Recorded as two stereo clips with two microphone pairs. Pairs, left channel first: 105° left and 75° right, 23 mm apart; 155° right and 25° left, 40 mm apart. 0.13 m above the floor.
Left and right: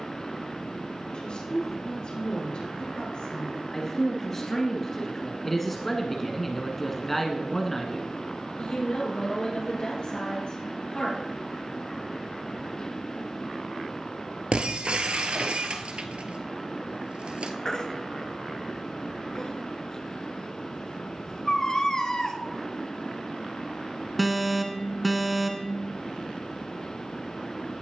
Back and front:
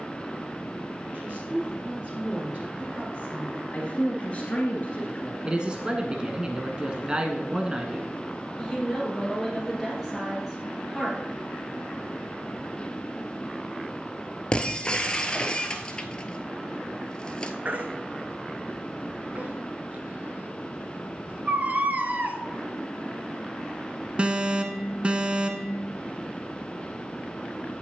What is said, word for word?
I feel constrained to declare. It is a splendid beginning, and no one feels the value of it more than I do. You know the moment of the death sides. Hark.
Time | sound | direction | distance
1.1 | a woman speaking | 80° left | 4.5 m
3.7 | a man speaking | 165° left | 1.9 m
5.4 | a man speaking | 35° left | 1.1 m
8.6 | a woman speaking | 105° left | 3 m
14.5 | breaking glass | 90° right | 1.0 m
17.6 | a baby crying | 50° left | 0.9 m
24.2 | an alarm | 5° left | 0.9 m